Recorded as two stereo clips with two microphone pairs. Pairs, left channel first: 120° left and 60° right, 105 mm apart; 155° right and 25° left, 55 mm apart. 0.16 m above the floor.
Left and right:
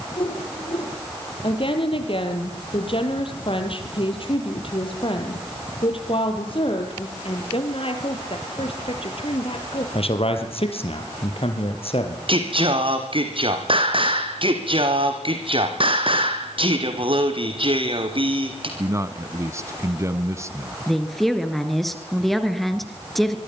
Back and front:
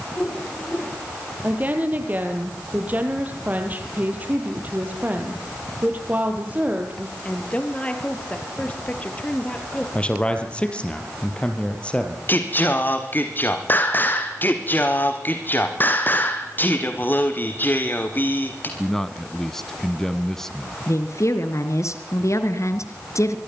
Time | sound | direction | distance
0.1 | a whoosh | 145° left | 8.5 m
1.4 | a woman speaking | 85° left | 5.5 m
7.2 | a woman speaking | 140° left | 4.5 m
9.9 | a man speaking | 135° left | 4.5 m
12.3 | singing | 100° right | 3.5 m
18.8 | a man speaking | 80° right | 1.4 m
20.9 | a woman speaking | 155° right | 2.5 m